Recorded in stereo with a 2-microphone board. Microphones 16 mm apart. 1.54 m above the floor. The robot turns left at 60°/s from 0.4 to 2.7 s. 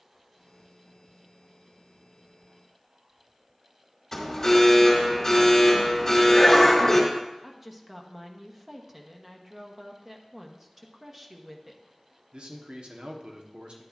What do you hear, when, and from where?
4.1 s an alarm: 20° left (ahead or behind), 2.5 m
7.4 s a woman speaking: 15° right (ahead or behind), 1.0 m
12.3 s a man speaking: 80° right, 1.2 m